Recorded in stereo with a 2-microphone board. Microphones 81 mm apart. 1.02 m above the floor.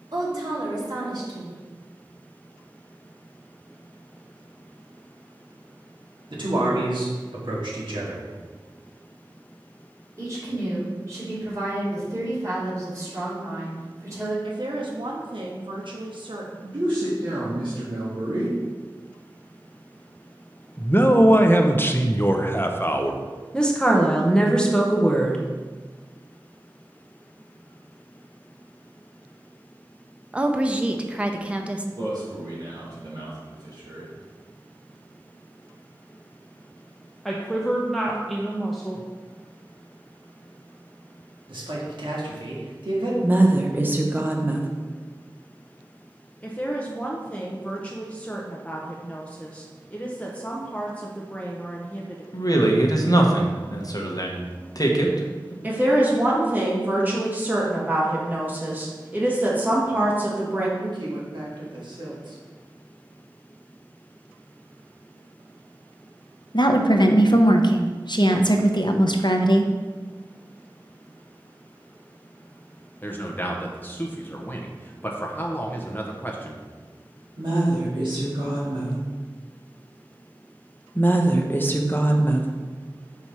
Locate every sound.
0.1 s a woman speaking: 60° right (ahead or behind), 2 m
6.3 s a man speaking: 75° right (ahead or behind), 1.7 m
10.2 s a woman speaking: 40° right (ahead or behind), 2.5 m
14.4 s a woman speaking: 85° right, 1.0 m
16.6 s a man speaking: 75° right (ahead or behind), 1.4 m
20.8 s a man speaking: 25° left (ahead or behind), 0.5 m
23.5 s a woman speaking: 10° left (ahead or behind), 0.8 m
30.3 s a woman speaking: 15° right (ahead or behind), 0.6 m
31.9 s a man speaking: 55° right (ahead or behind), 3 m
37.2 s a woman speaking: centre (ahead or behind), 0.6 m
41.5 s a man speaking: 80° right, 1.7 m
43.2 s a woman speaking: 25° right (ahead or behind), 0.8 m
46.4 s a woman speaking: 15° left (ahead or behind), 0.6 m
52.3 s a man speaking: 50° left (ahead or behind), 0.9 m
55.6 s a woman speaking: 20° right (ahead or behind), 1.5 m
60.8 s a woman speaking: 70° right (ahead or behind), 1.6 m
66.5 s a woman speaking: 65° left (ahead or behind), 0.6 m
73.0 s a man speaking: 25° left (ahead or behind), 0.7 m
77.4 s a woman speaking: 70° right (ahead or behind), 2.5 m
81.0 s a woman speaking: 25° left (ahead or behind), 0.7 m